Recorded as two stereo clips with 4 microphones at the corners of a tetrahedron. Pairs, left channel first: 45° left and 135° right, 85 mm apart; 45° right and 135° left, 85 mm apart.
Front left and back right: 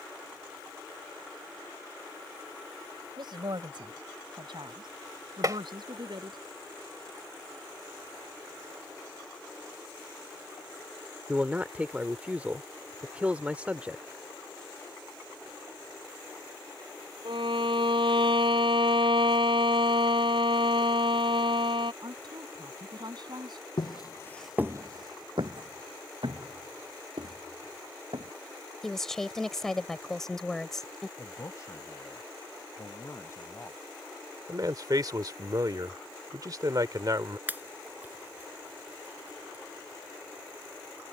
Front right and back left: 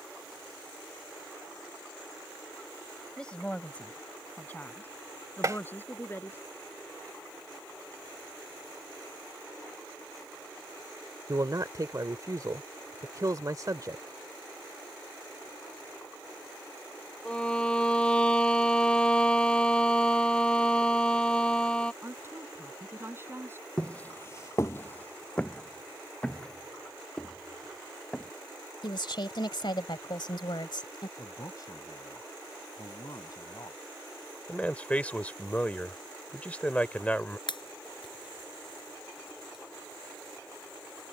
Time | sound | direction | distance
3.2 | a woman speaking | 125° right | ?
5.4 | tapping | straight behind | ?
11.3 | a man speaking | 155° left | ?
17.2 | a violin | 125° right | ?
22.0 | a woman speaking | 165° right | ?
23.8 | footsteps | 30° left | ?
28.8 | a woman speaking | 40° right | ?
31.2 | a man speaking | 5° right | ?
34.5 | a man speaking | 115° right | ?
37.5 | a pop | 65° right | ?